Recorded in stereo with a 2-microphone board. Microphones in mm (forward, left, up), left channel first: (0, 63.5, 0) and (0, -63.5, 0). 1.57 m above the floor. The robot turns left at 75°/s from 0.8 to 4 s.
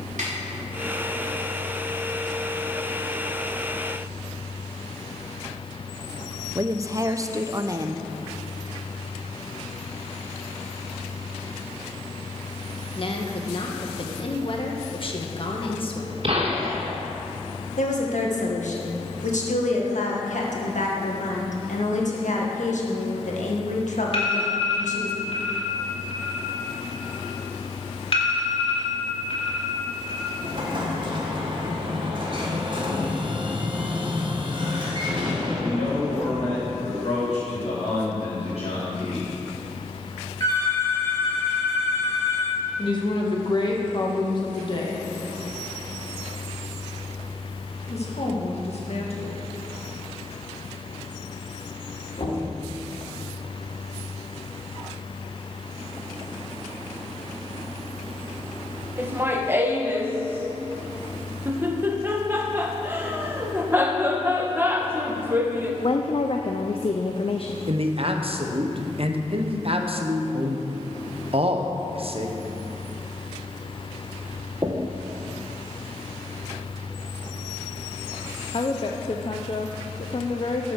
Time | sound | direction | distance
0.2 | a snare drum | 85° right | 3 m
6.5 | a woman speaking | 25° right (ahead or behind) | 0.5 m
12.9 | a woman speaking | 45° left (ahead or behind) | 1.4 m
16.2 | a gunshot | 55° right (ahead or behind) | 3 m
17.8 | a woman speaking | 85° left | 1.8 m
24.1 | an alarm | 50° left (ahead or behind) | 2.5 m
30.4 | an explosion | 40° right (ahead or behind) | 1.8 m
35.6 | a man speaking | 60° left (ahead or behind) | 3.5 m
40.4 | a phone ringing | 30° left (ahead or behind) | 4 m
42.8 | a woman speaking | 40° left (ahead or behind) | 1.7 m
47.9 | a woman speaking | 60° left (ahead or behind) | 2 m
52.2 | knocking | 45° left (ahead or behind) | 3.5 m
59.0 | laughter | 15° right (ahead or behind) | 1.3 m
65.8 | a woman speaking | 50° left (ahead or behind) | 0.5 m
67.7 | a man speaking | 50° right (ahead or behind) | 1.0 m
74.6 | knocking | 25° right (ahead or behind) | 1.0 m
78.5 | a woman speaking | 45° left (ahead or behind) | 0.6 m